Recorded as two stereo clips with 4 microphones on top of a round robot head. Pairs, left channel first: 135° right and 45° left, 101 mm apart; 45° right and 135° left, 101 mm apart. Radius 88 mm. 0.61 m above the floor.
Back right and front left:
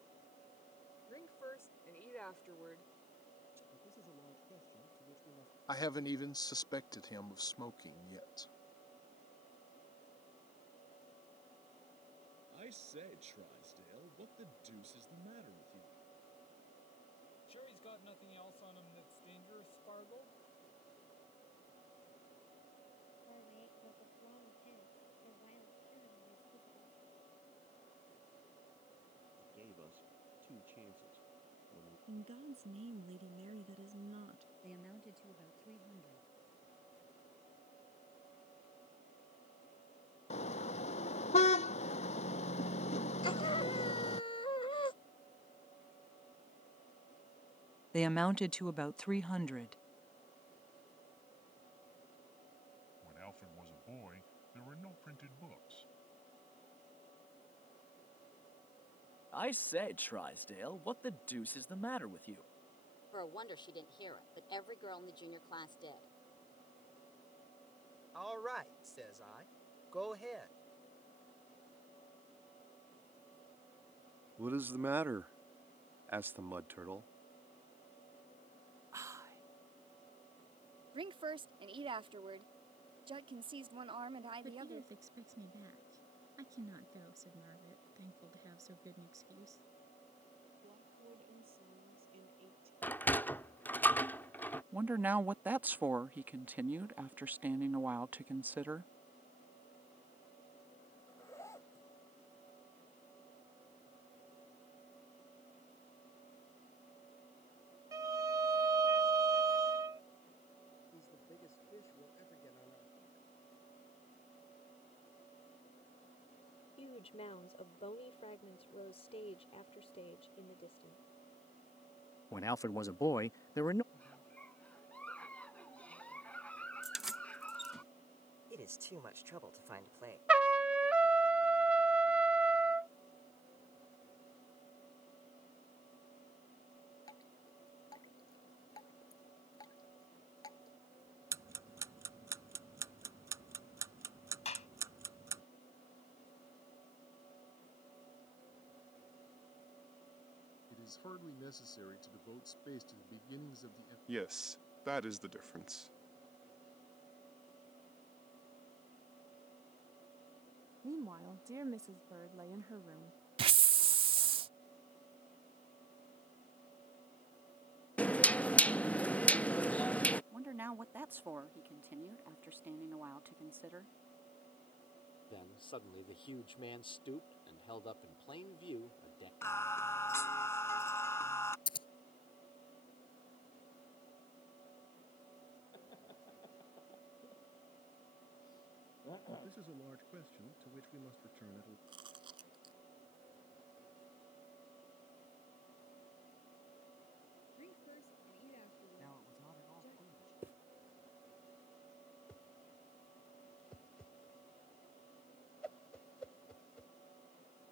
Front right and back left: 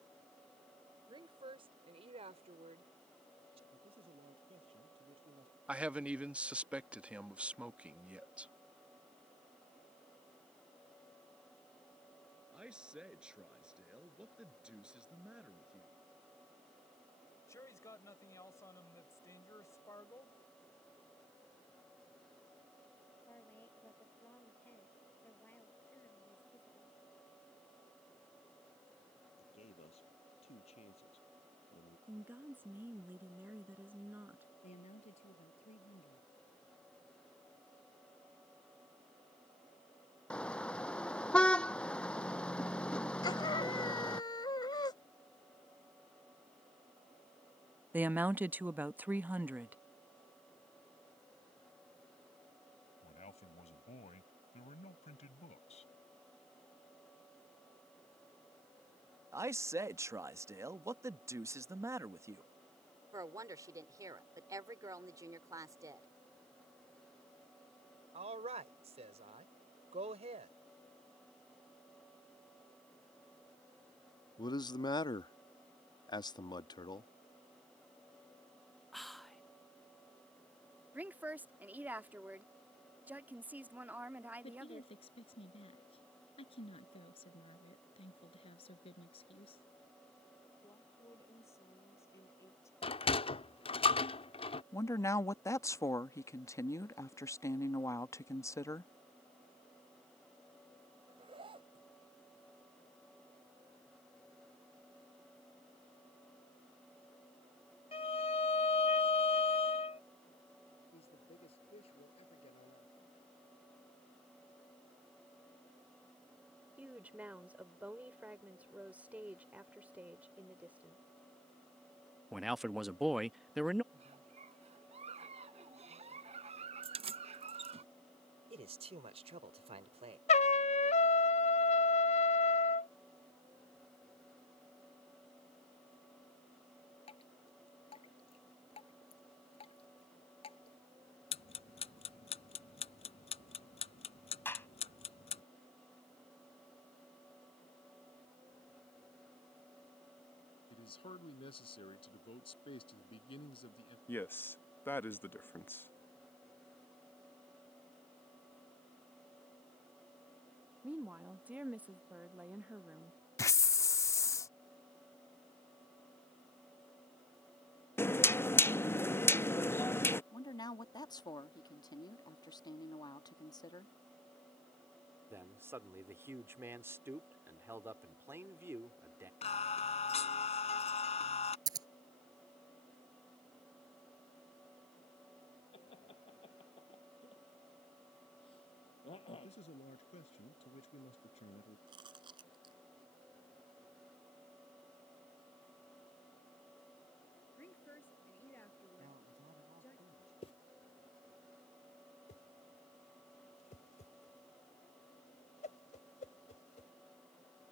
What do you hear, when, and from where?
1.1 s a woman speaking: 175° left; by 3.6 s 110° left
3.7 s a man speaking: 165° left
5.7 s a man speaking: 155° right
12.5 s a man speaking: 50° left
17.5 s a man speaking: 110° right
23.2 s a woman speaking: 120° right
29.4 s a man speaking: 25° right
32.1 s a woman speaking: 60° left
34.6 s a woman speaking: 40° right
40.3 s a car horn: 125° right
43.2 s a scream: 95° right
47.9 s a woman speaking: 160° left
53.0 s a man speaking: 50° right
59.3 s a man speaking: 165° left
63.1 s a woman speaking: 170° right
68.1 s a man speaking: 135° left
74.4 s a man speaking: 20° right
78.9 s whispering: 40° left
80.9 s a woman speaking: 60° left
84.4 s a woman speaking: 15° right
90.6 s a woman speaking: 15° left
92.8 s a sliding door: 65° right
94.7 s a woman speaking: 15° right
101.1 s a zipper: 165° left
107.9 s a violin: 15° right
110.9 s a man speaking: 70° right
116.8 s a woman speaking: 150° right
122.3 s a man speaking: 140° right
123.9 s a giggle: 150° left
126.8 s keys jangling: 135° left
128.5 s a man speaking: 110° left
130.3 s a trumpet: 35° right
137.1 s dripping: 80° right
141.3 s ticking: 20° right
144.4 s a gunshot: 115° right
150.7 s a man speaking: 80° right
154.1 s a man speaking: 30° right
160.8 s a woman speaking: 70° left
163.4 s a hiss: 15° left
168.0 s knocking: 75° right
170.3 s a woman speaking: 15° right
175.3 s a man speaking: 160° right
179.4 s singing: 65° right
181.7 s scissors: 175° right
185.7 s laughter: 80° right
189.3 s a man speaking: 30° right
191.9 s chewing: 85° left
197.6 s a woman speaking: 120° right
199.0 s a man speaking: 135° left
200.4 s a zipper: 25° right
202.3 s a whoosh: 50° right